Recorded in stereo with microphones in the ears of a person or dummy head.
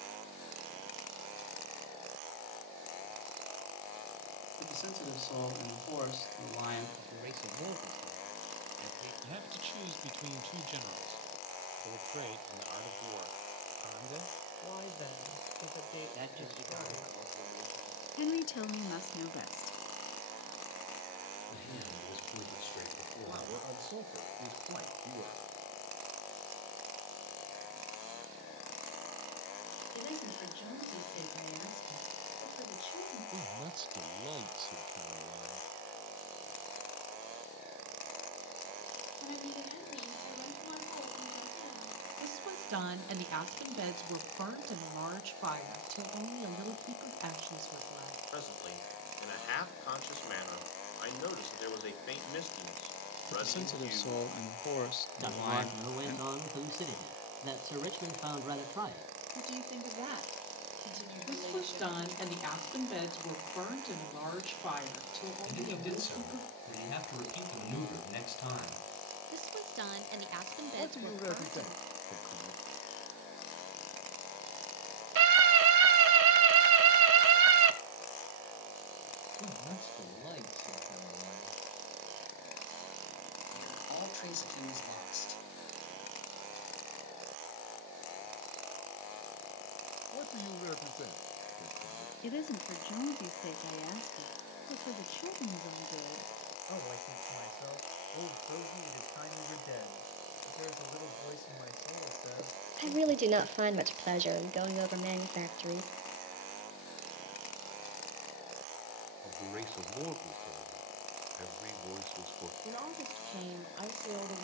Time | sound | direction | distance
4.6 | a man speaking | 40° left (ahead or behind) | 4 m
7.0 | a man speaking | 50° right (ahead or behind) | 1.3 m
9.2 | a man speaking | 35° right (ahead or behind) | 0.8 m
14.6 | a woman speaking | 30° left (ahead or behind) | 0.8 m
16.1 | a man speaking | 45° right (ahead or behind) | 1.5 m
18.2 | a woman speaking | 65° left (ahead or behind) | 0.6 m
21.5 | a man speaking | 50° left (ahead or behind) | 3.5 m
23.3 | a man speaking | 70° right (ahead or behind) | 1.5 m
29.9 | a woman speaking | 65° left (ahead or behind) | 6 m
33.3 | a man speaking | 30° right (ahead or behind) | 0.5 m
39.2 | a woman speaking | 35° left (ahead or behind) | 6 m
42.2 | a woman speaking | 80° right | 1.6 m
48.3 | a man speaking | 65° left (ahead or behind) | 2 m
53.3 | a man speaking | 50° left (ahead or behind) | 0.8 m
55.2 | a man speaking | 20° right (ahead or behind) | 1.5 m
59.4 | a woman speaking | 35° right (ahead or behind) | 2.5 m
61.3 | a woman speaking | centre (ahead or behind) | 5.5 m
65.5 | a man speaking | 55° left (ahead or behind) | 7 m
69.3 | a woman speaking | 65° right (ahead or behind) | 0.7 m
70.8 | a man speaking | 15° left (ahead or behind) | 0.8 m
75.2 | a scream | 70° right (ahead or behind) | 1.8 m
79.4 | a man speaking | 10° left (ahead or behind) | 2.5 m
83.5 | a man speaking | 70° left (ahead or behind) | 3 m
90.1 | a man speaking | 45° left (ahead or behind) | 0.8 m
92.2 | a woman speaking | 50° left (ahead or behind) | 0.5 m
96.7 | a man speaking | 65° left (ahead or behind) | 1.2 m
102.4 | a woman speaking | 40° right (ahead or behind) | 1.0 m
109.2 | a man speaking | 10° right (ahead or behind) | 1.0 m
112.6 | a woman speaking | 30° right (ahead or behind) | 1.3 m